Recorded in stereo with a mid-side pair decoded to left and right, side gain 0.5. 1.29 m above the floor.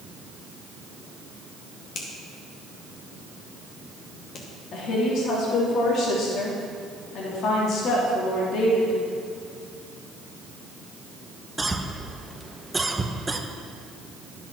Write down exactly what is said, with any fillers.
A hideous husband for her sister, and a fine step for Lord David.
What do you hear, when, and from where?
1.9 s a finger snap: 60° left, 2.5 m
4.7 s a woman speaking: 65° left, 3 m
11.6 s a cough: 15° right, 1.3 m